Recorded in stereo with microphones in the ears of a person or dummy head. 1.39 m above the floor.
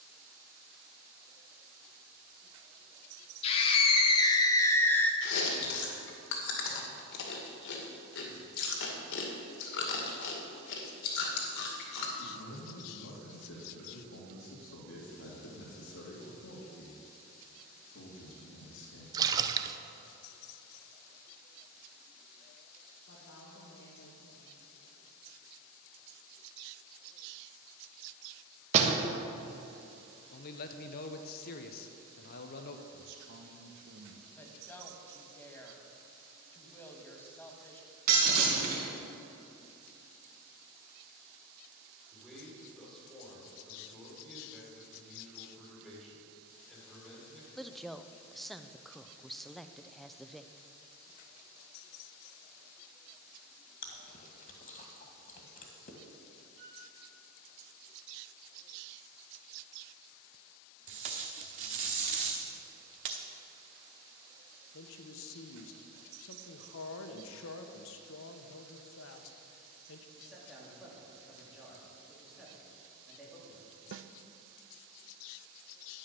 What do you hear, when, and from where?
3.4 s a scream: 35° left (ahead or behind), 2 m; by 5.1 s 10° left (ahead or behind), 1.8 m
5.2 s chewing: 65° left (ahead or behind), 2.5 m
12.2 s a man speaking: 75° left (ahead or behind), 2.5 m
19.1 s a splash: 20° right (ahead or behind), 0.8 m
23.1 s a woman speaking: 65° left (ahead or behind), 1.9 m
28.7 s a door slam: 40° right (ahead or behind), 1.4 m
30.3 s a man speaking: 55° left (ahead or behind), 0.9 m
32.9 s a man speaking: 60° right (ahead or behind), 1.4 m
34.4 s a woman speaking: 10° left (ahead or behind), 1.7 m
38.1 s breaking glass: 50° right (ahead or behind), 3.5 m
42.1 s a man speaking: 5° left (ahead or behind), 4.5 m
47.6 s a woman speaking: centre (ahead or behind), 0.5 m
53.8 s chewing: 45° left (ahead or behind), 1.7 m
56.6 s a flute: 70° right (ahead or behind), 3.5 m
60.9 s tape being pulled: 35° right (ahead or behind), 1.1 m
64.7 s a man speaking: 70° left (ahead or behind), 1.3 m
70.2 s a man speaking: 5° right (ahead or behind), 3.5 m
73.9 s a snare drum: 70° right (ahead or behind), 0.6 m